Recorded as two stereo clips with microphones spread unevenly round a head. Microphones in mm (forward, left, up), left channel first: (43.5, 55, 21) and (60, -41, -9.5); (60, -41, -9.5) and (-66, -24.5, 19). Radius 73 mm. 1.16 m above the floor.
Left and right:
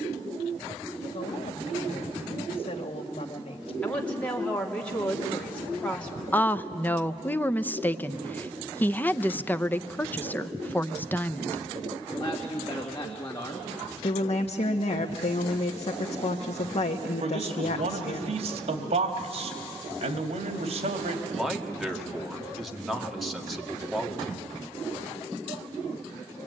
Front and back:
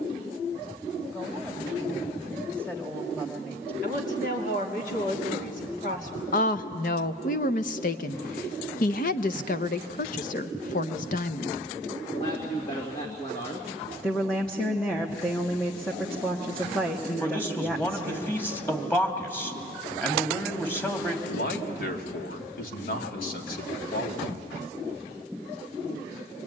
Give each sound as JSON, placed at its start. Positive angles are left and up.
{"t": 1.1, "sound": "a woman speaking", "azimuth_deg": 75, "distance_m": 2.0}
{"t": 3.8, "sound": "a woman speaking", "azimuth_deg": 20, "distance_m": 3.0}
{"t": 6.3, "sound": "a woman speaking", "azimuth_deg": 25, "distance_m": 0.8}
{"t": 12.1, "sound": "a man speaking", "azimuth_deg": 40, "distance_m": 2.5}
{"t": 14.0, "sound": "a woman speaking", "azimuth_deg": 75, "distance_m": 1.2}
{"t": 17.2, "sound": "a man speaking", "azimuth_deg": -80, "distance_m": 2.5}
{"t": 21.3, "sound": "a man speaking", "azimuth_deg": 10, "distance_m": 2.5}